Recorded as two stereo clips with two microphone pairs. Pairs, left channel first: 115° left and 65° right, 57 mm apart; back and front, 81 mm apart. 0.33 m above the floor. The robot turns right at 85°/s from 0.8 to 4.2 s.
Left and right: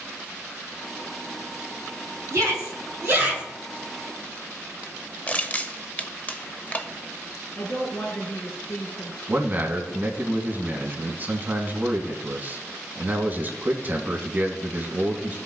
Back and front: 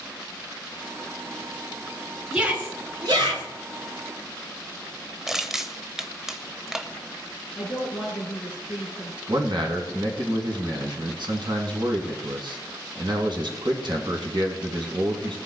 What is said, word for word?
Yes! Yes! I don't want to do this thing. One matter connected with his management sometimes worried Nicholas, and that was his quick temper to get with his old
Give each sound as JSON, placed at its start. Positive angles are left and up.
{"t": 2.3, "sound": "a shout", "azimuth_deg": -90, "distance_m": 5.0}
{"t": 5.3, "sound": "crushing", "azimuth_deg": 80, "distance_m": 0.7}
{"t": 7.5, "sound": "a woman speaking", "azimuth_deg": 80, "distance_m": 6.5}
{"t": 9.3, "sound": "a man speaking", "azimuth_deg": -5, "distance_m": 2.5}